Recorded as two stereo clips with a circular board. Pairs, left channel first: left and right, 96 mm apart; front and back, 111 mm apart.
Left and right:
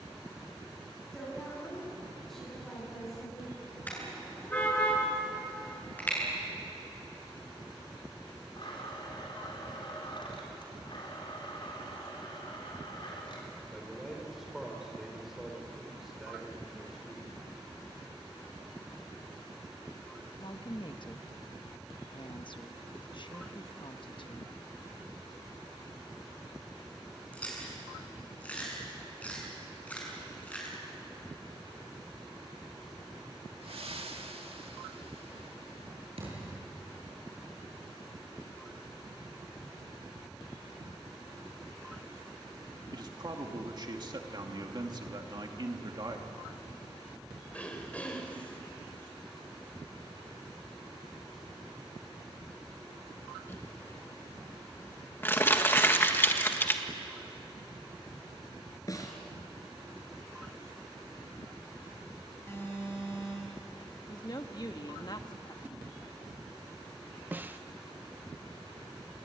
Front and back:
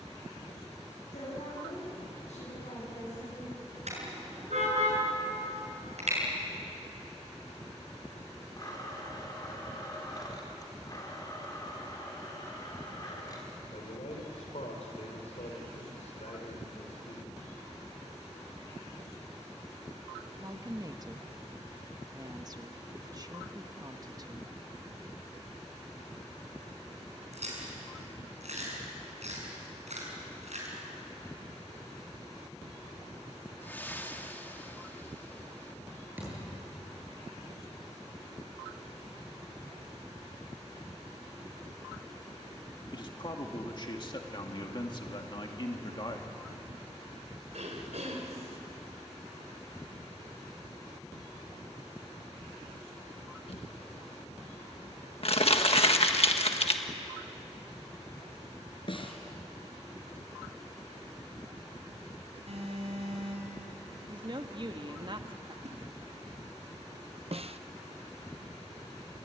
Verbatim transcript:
Like a native, I answered with cheerful promptitude. It is probable that she has set down the events of that night in her diary. You've no beauty, and that's a question.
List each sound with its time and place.
1.1 s a woman speaking: 5° left, 9 m; by 3.5 s straight ahead, 9.5 m
3.9 s a car horn: 160° left, 8 m
8.6 s a blender: 55° left, 4 m
13.7 s a man speaking: 5° right, 3.5 m
20.4 s a woman speaking: 125° left, 1.2 m
27.3 s chewing: 165° left, 6.5 m
33.6 s breathing: 75° right, 1.4 m
36.2 s a thud: 105° right, 9.5 m
42.9 s a man speaking: 45° right, 2 m
47.5 s throat clearing: 165° left, 3.5 m
53.5 s crumpling: 25° left, 1.6 m
58.9 s a snare drum: 35° left, 3 m
62.5 s an alarm: 155° left, 5.5 m
64.1 s a woman speaking: 135° left, 1.5 m
65.7 s a splash: 160° right, 9.5 m
67.3 s a snare drum: 160° right, 0.7 m